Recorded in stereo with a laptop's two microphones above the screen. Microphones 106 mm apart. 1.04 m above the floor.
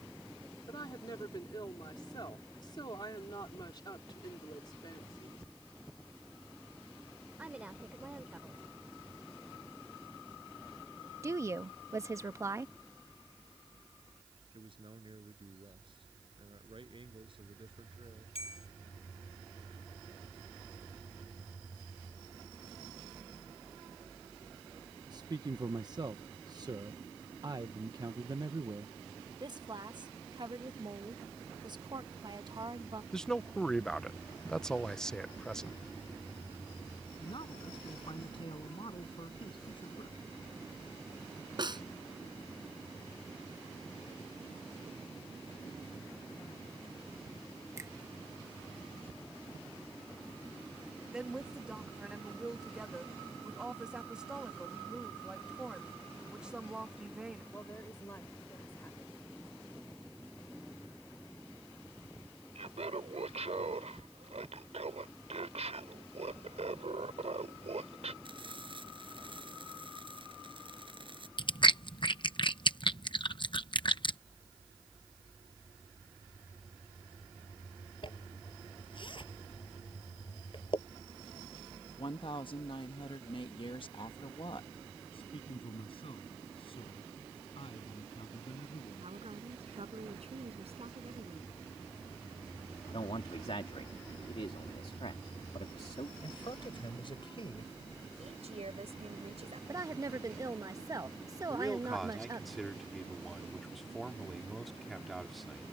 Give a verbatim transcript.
But I have never been ill myself, so I am not much up to invalids' fancies. I may now think of my own troubles. Do you? Was his reply. It was now nearly due west, and at right angles of a different road. Speaking for myself, sir, I've encountered them everywhere. This flask, covered with mold, was corked by a tarred bucket. There's no hurry about it. That's all I say at present. The novelist will find the tale a model for his future work. Then with the doctrine and the will together, with office apostolical we move like torrent, which some lofty vein. Well, there is life that has happened. You better watch out. I can come and get you whenever I want. one thousand nine hundred eight years after what? Speaking for myself, sir, I have encountered them everywhere. Pomegranates, shrubbery, and trees were scattered everywhere. I don't want to exaggerate. It is only a stretch, but it was so... In front of him was a cave. Each year this view reaches up. But I have never been ill myself, so I am not much up. The real cause I consider to be the one which was formerly most kept out of sight.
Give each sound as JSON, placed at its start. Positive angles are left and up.
{"t": 0.7, "sound": "a woman speaking", "side_deg": 45}
{"t": 7.4, "sound": "a woman speaking", "side_deg": -15}
{"t": 11.2, "sound": "a woman speaking", "side_deg": -30}
{"t": 14.5, "sound": "a man speaking", "side_deg": -50}
{"t": 18.4, "sound": "a bell", "side_deg": 65}
{"t": 25.1, "sound": "a man speaking", "side_deg": -40}
{"t": 29.4, "sound": "a woman speaking", "side_deg": -40}
{"t": 33.1, "sound": "a man speaking", "side_deg": 5}
{"t": 37.2, "sound": "a man speaking", "side_deg": 50}
{"t": 41.6, "sound": "a snare drum", "side_deg": -45}
{"t": 47.8, "sound": "a finger snap", "side_deg": -25}
{"t": 51.1, "sound": "a woman speaking", "side_deg": -5}
{"t": 57.5, "sound": "a woman speaking", "side_deg": 25}
{"t": 62.5, "sound": "laughter", "side_deg": -85}
{"t": 68.2, "sound": "frying", "side_deg": -50}
{"t": 71.4, "sound": "chewing", "side_deg": 50}
{"t": 78.0, "sound": "a zipper", "side_deg": 50}
{"t": 82.0, "sound": "a woman speaking", "side_deg": 50}
{"t": 85.1, "sound": "a man speaking", "side_deg": 55}
{"t": 89.0, "sound": "a woman speaking", "side_deg": -65}
{"t": 92.9, "sound": "a man speaking", "side_deg": 65}
{"t": 96.2, "sound": "a man speaking", "side_deg": 50}
{"t": 98.2, "sound": "a woman speaking", "side_deg": -80}
{"t": 99.7, "sound": "a woman speaking", "side_deg": -35}
{"t": 101.5, "sound": "a man speaking", "side_deg": 0}